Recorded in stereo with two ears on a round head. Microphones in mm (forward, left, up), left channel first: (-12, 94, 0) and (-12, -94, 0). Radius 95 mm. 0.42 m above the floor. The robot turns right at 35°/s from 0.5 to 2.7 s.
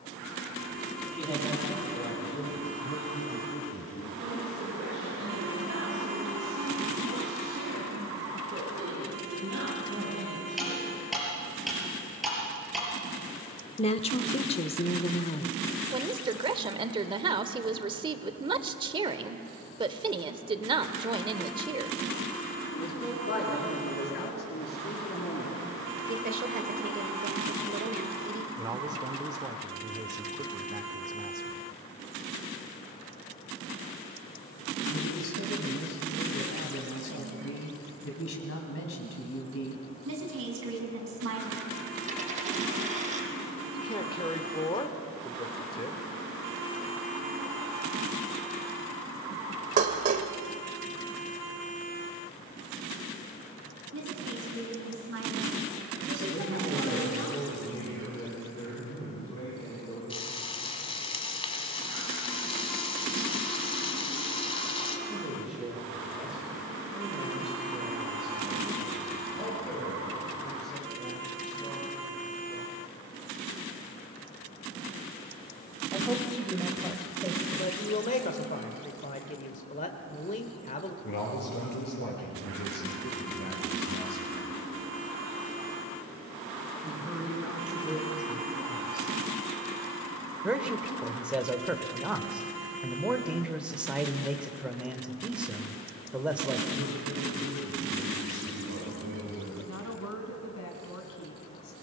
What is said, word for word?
Natural features near the mill. When Mister Gresham entered the house, he was received with much cheering, but Phineas did not join in the cheer. Mister Bryden was out in the street in a moment. The official hesitated and glanced at the little man's beady. When all was done to his liking, he hastened quickly back to his master. Mister Stevens, Mister Abbott has agreed that we should not mention to you the... Missus Hayes greeted him, smiling. Can't carry four, objected Ted. Missus Hayes greeted him, smiling. Missus You will make us a fine, replied Gideon Spilett. Only have a... When all was done to his liking, he hastened quickly back to his master. He hurried out to where the trade was. Very few people, he says, are perfectly honest, and the more dangerous society makes it for a man to be so, the less likely he will be. Not a word of the backdoor key.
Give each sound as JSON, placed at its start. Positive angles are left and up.
{"t": 1.1, "sound": "a man speaking", "azimuth_deg": 0, "distance_m": 9.5}
{"t": 2.8, "sound": "a man speaking", "side_deg": 40, "distance_m": 2.5}
{"t": 4.2, "sound": "a woman speaking", "side_deg": -30, "distance_m": 9.0}
{"t": 10.6, "sound": "cutlery clinking", "side_deg": 0, "distance_m": 5.5}
{"t": 13.8, "sound": "a woman speaking", "side_deg": 30, "distance_m": 0.8}
{"t": 15.9, "sound": "a woman speaking", "side_deg": -25, "distance_m": 1.0}
{"t": 22.7, "sound": "a man speaking", "side_deg": 50, "distance_m": 5.0}
{"t": 26.1, "sound": "a woman speaking", "side_deg": -45, "distance_m": 1.7}
{"t": 28.6, "sound": "a man speaking", "side_deg": -20, "distance_m": 0.8}
{"t": 34.9, "sound": "a man speaking", "side_deg": 65, "distance_m": 3.5}
{"t": 40.0, "sound": "a woman speaking", "side_deg": -70, "distance_m": 4.0}
{"t": 42.1, "sound": "a dropped coin", "side_deg": -35, "distance_m": 2.5}
{"t": 43.7, "sound": "a man speaking", "side_deg": 25, "distance_m": 1.4}
{"t": 49.8, "sound": "dishes clattering", "side_deg": -35, "distance_m": 1.1}
{"t": 53.9, "sound": "a woman speaking", "side_deg": -60, "distance_m": 6.0}
{"t": 56.3, "sound": "a man speaking", "side_deg": 20, "distance_m": 9.0}
{"t": 60.1, "sound": "frying", "side_deg": 25, "distance_m": 1.6}
{"t": 65.1, "sound": "a man speaking", "side_deg": -5, "distance_m": 9.0}
{"t": 69.3, "sound": "a man speaking", "side_deg": 5, "distance_m": 8.5}
{"t": 75.9, "sound": "a woman speaking", "side_deg": 0, "distance_m": 1.8}
{"t": 77.6, "sound": "a man speaking", "side_deg": 35, "distance_m": 1.5}
{"t": 81.0, "sound": "a man speaking", "side_deg": 50, "distance_m": 7.0}
{"t": 86.8, "sound": "a woman speaking", "side_deg": -5, "distance_m": 6.5}
{"t": 90.4, "sound": "a man speaking", "side_deg": -5, "distance_m": 1.2}
{"t": 96.7, "sound": "a man speaking", "side_deg": -75, "distance_m": 10.0}
{"t": 99.6, "sound": "a woman speaking", "side_deg": 75, "distance_m": 3.0}